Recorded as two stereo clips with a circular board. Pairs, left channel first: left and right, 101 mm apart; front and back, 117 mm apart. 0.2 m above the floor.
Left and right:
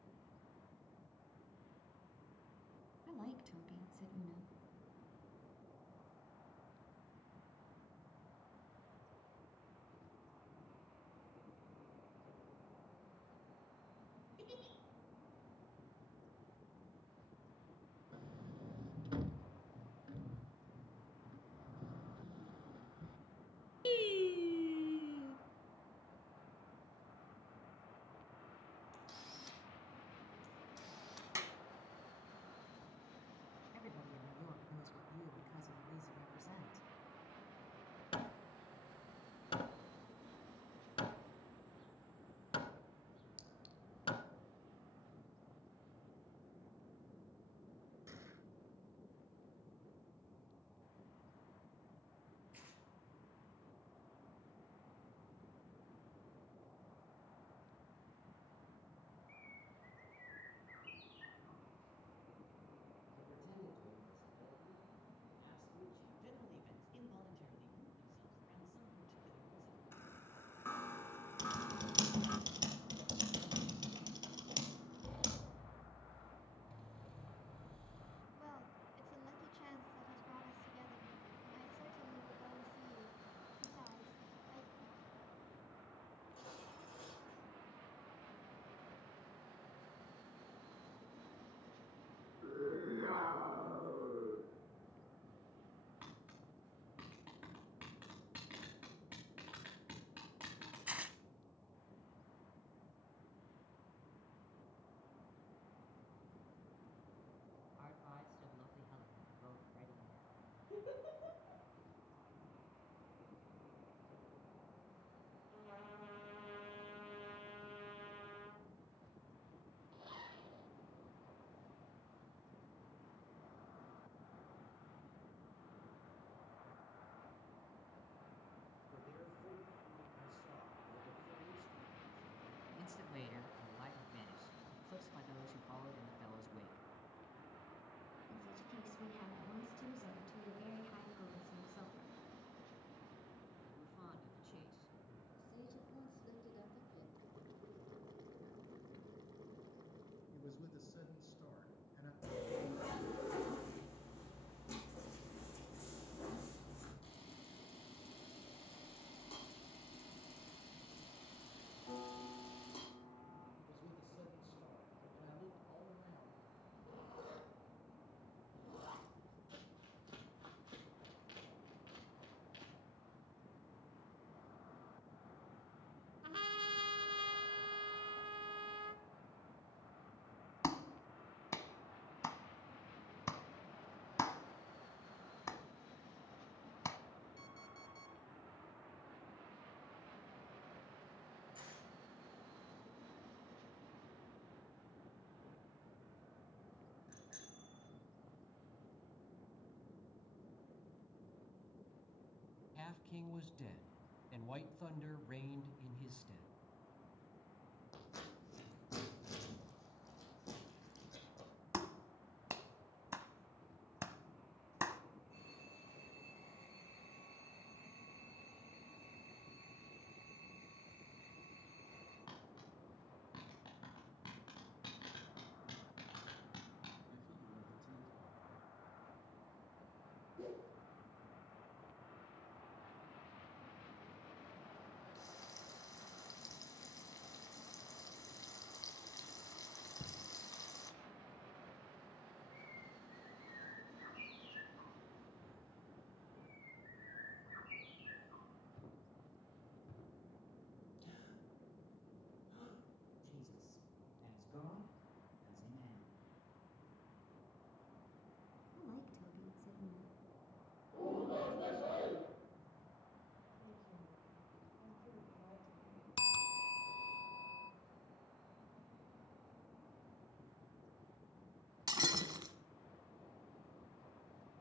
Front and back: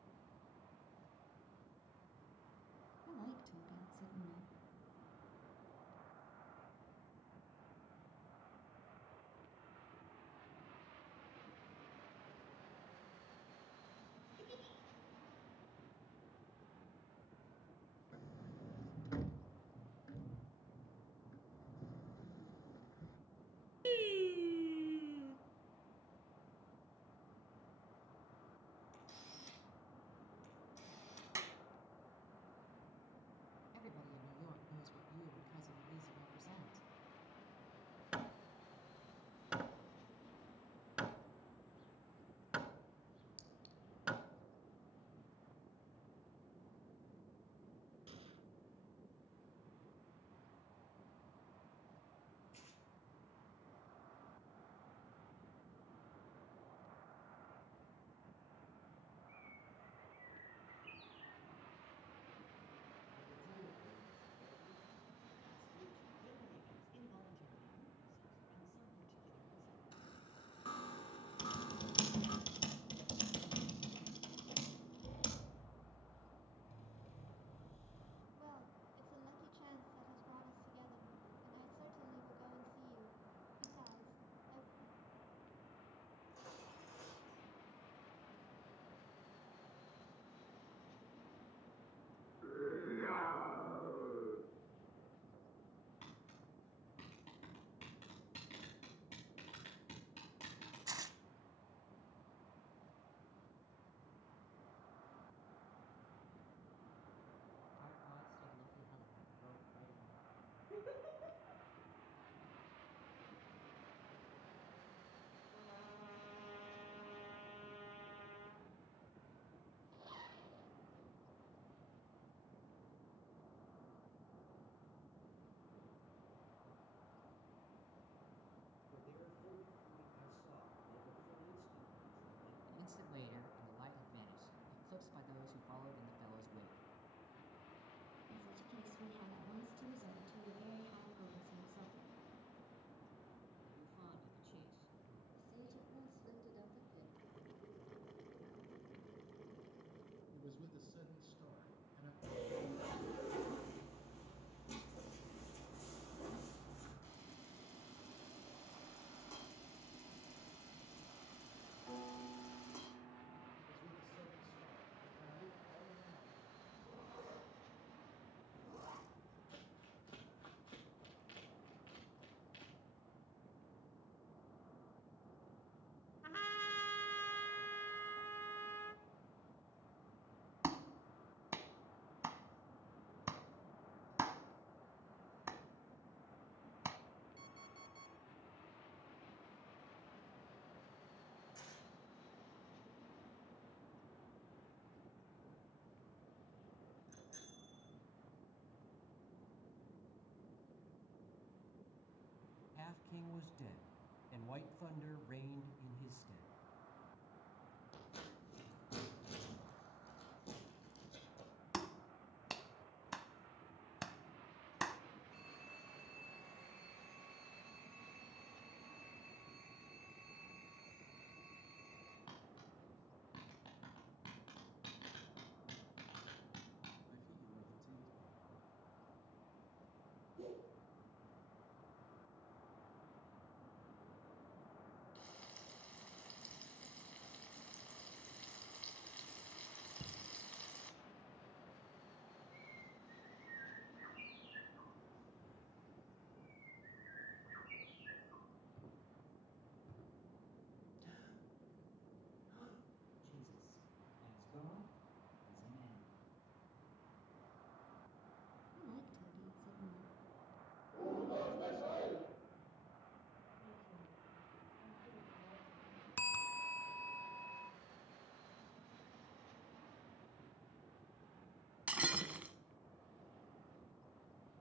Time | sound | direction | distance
3.1 | a woman speaking | 15° right | 1.9 m
14.4 | a giggle | 5° right | 4 m
18.1 | a sliding door | 60° right | 0.9 m
23.9 | singing | 110° left | 0.9 m
28.9 | a camera shutter | straight ahead | 6.5 m
31.4 | a clap | 130° right | 1.3 m
33.7 | a woman speaking | 40° left | 1.6 m
38.1 | hammering | 100° left | 1.2 m
43.4 | a clink | 45° right | 0.8 m
48.1 | a gunshot | 150° right | 0.6 m
52.5 | tearing paper | 15° right | 4.5 m
59.3 | a bird | 15° left | 4 m
63.1 | a man speaking | 40° left | 5 m
66.2 | a man speaking | straight ahead | 5.5 m
69.9 | a chime | 25° left | 1.1 m
71.4 | typing on a keyboard | 45° right | 1.9 m
75.0 | a sliding door | 10° left | 1.1 m
78.3 | a woman speaking | 175° left | 1.4 m
83.6 | a clink | 130° right | 0.6 m
86.1 | cutlery clinking | 60° left | 8.5 m
92.4 | a scream | 75° right | 1.7 m
96.0 | tapping | 15° right | 6 m
100.9 | tearing paper | 155° right | 0.9 m
107.8 | a man speaking | 15° right | 1.8 m
110.7 | a giggle | 80° left | 5 m
115.5 | a trumpet | 10° left | 3.5 m
119.9 | a zipper | 125° right | 1.0 m
128.9 | a man speaking | straight ahead | 5 m
132.7 | a man speaking | 175° left | 1.2 m
138.3 | a woman speaking | 170° left | 2.5 m
143.7 | a man speaking | 175° right | 2.5 m
145.3 | a woman speaking | 125° left | 4 m
147.1 | boiling | 95° right | 1.1 m
150.3 | a man speaking | 140° left | 3 m
152.2 | a zipper | 25° left | 9 m
157.0 | a camera shutter | 70° left | 9 m
161.9 | a piano | 70° left | 9 m
163.6 | a man speaking | 80° left | 6 m
166.5 | a zipper | 115° left | 4 m
169.5 | crumpling | 45° right | 5.5 m
176.2 | a trumpet | 70° right | 0.9 m
180.6 | a clap | 125° left | 1.0 m
187.4 | an alarm clock | 135° left | 2 m
191.6 | tearing paper | 55° right | 6.5 m
197.1 | a bicycle bell | 10° right | 7 m
202.8 | a man speaking | 25° left | 1.0 m
207.9 | scissors | 35° left | 6.5 m
211.7 | a clap | 90° right | 1.1 m
215.3 | a phone ringing | 90° left | 7.5 m
222.3 | tapping | 45° left | 5.5 m
227.1 | a man speaking | 125° right | 3 m
230.4 | a whoosh | 165° right | 3 m
235.2 | frying | 70° left | 2 m
239.9 | a bicycle bell | 145° left | 3 m
242.5 | a bird | 60° left | 8.5 m
248.8 | footsteps | 45° left | 8.5 m
251.0 | a gasp | 75° left | 4 m
253.2 | a man speaking | 30° left | 8 m
258.8 | a woman speaking | 145° left | 1.9 m
260.9 | a shout | 55° left | 5.5 m
263.6 | a woman speaking | 40° left | 4.5 m
266.2 | a bell | 70° left | 0.6 m
271.9 | breaking glass | 110° right | 0.9 m